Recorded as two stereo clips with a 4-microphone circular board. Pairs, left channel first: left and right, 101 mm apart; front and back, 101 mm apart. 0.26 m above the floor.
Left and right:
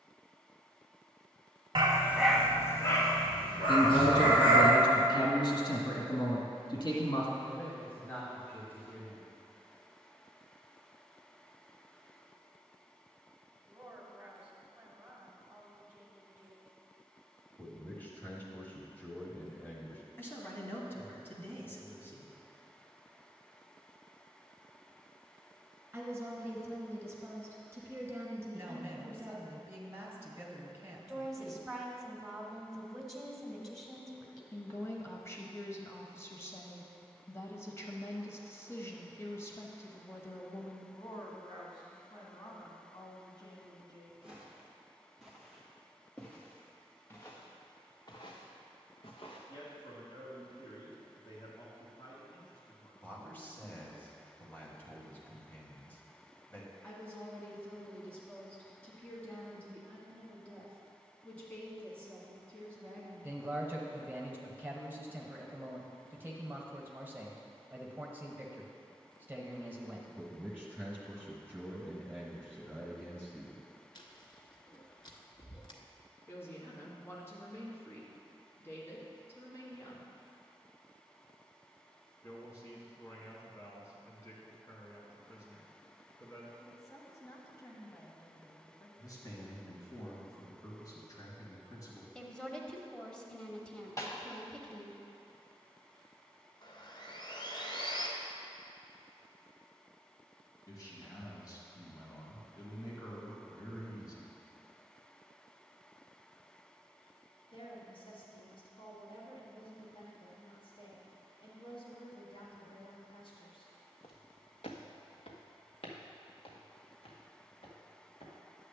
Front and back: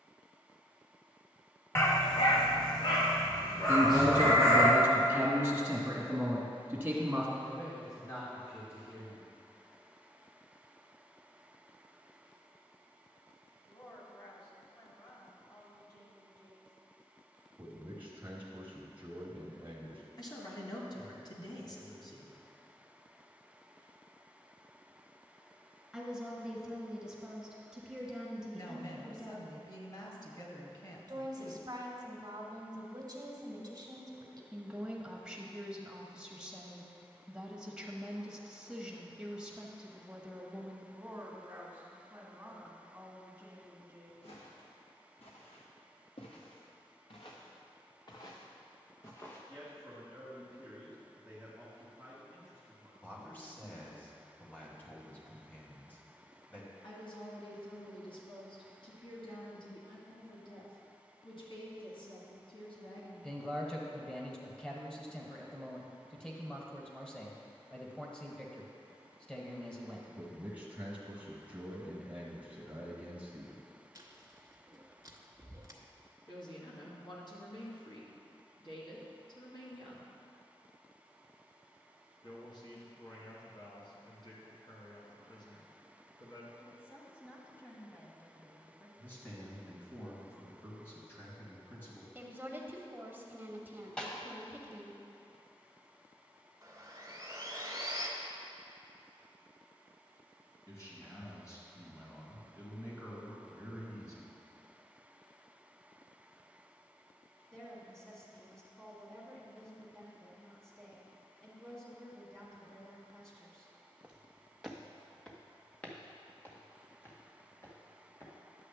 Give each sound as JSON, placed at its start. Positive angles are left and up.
{"t": 1.8, "sound": "a dog barking", "azimuth_deg": -55, "distance_m": 0.9}
{"t": 3.7, "sound": "a man speaking", "azimuth_deg": 110, "distance_m": 2.0}
{"t": 7.4, "sound": "a man speaking", "azimuth_deg": 35, "distance_m": 1.5}
{"t": 13.7, "sound": "a woman speaking", "azimuth_deg": -25, "distance_m": 1.7}
{"t": 17.6, "sound": "a man speaking", "azimuth_deg": 140, "distance_m": 1.2}
{"t": 20.2, "sound": "a man speaking", "azimuth_deg": 25, "distance_m": 1.8}
{"t": 25.9, "sound": "a woman speaking", "azimuth_deg": -105, "distance_m": 1.4}
{"t": 28.5, "sound": "a woman speaking", "azimuth_deg": -30, "distance_m": 1.7}
{"t": 31.1, "sound": "a woman speaking", "azimuth_deg": 180, "distance_m": 1.4}
{"t": 34.5, "sound": "a woman speaking", "azimuth_deg": 105, "distance_m": 1.1}
{"t": 40.9, "sound": "a woman speaking", "azimuth_deg": 115, "distance_m": 2.0}
{"t": 44.2, "sound": "footsteps", "azimuth_deg": -10, "distance_m": 2.5}
{"t": 49.5, "sound": "a man speaking", "azimuth_deg": 80, "distance_m": 2.0}
{"t": 53.0, "sound": "a man speaking", "azimuth_deg": 45, "distance_m": 1.4}
{"t": 56.8, "sound": "a woman speaking", "azimuth_deg": 15, "distance_m": 2.0}
{"t": 63.2, "sound": "a man speaking", "azimuth_deg": -65, "distance_m": 1.2}
{"t": 70.2, "sound": "a man speaking", "azimuth_deg": -130, "distance_m": 1.4}
{"t": 74.0, "sound": "chewing", "azimuth_deg": 125, "distance_m": 0.9}
{"t": 76.3, "sound": "a woman speaking", "azimuth_deg": 25, "distance_m": 2.0}
{"t": 82.2, "sound": "a man speaking", "azimuth_deg": 35, "distance_m": 2.0}
{"t": 86.6, "sound": "a woman speaking", "azimuth_deg": 55, "distance_m": 1.6}
{"t": 89.0, "sound": "a man speaking", "azimuth_deg": 55, "distance_m": 1.8}
{"t": 92.2, "sound": "a woman speaking", "azimuth_deg": 155, "distance_m": 0.9}
{"t": 94.0, "sound": "a snare drum", "azimuth_deg": 75, "distance_m": 1.0}
{"t": 96.6, "sound": "sawing", "azimuth_deg": 125, "distance_m": 1.4}
{"t": 100.7, "sound": "a man speaking", "azimuth_deg": 50, "distance_m": 2.5}
{"t": 107.5, "sound": "a woman speaking", "azimuth_deg": 80, "distance_m": 2.0}
{"t": 114.0, "sound": "footsteps", "azimuth_deg": 105, "distance_m": 0.9}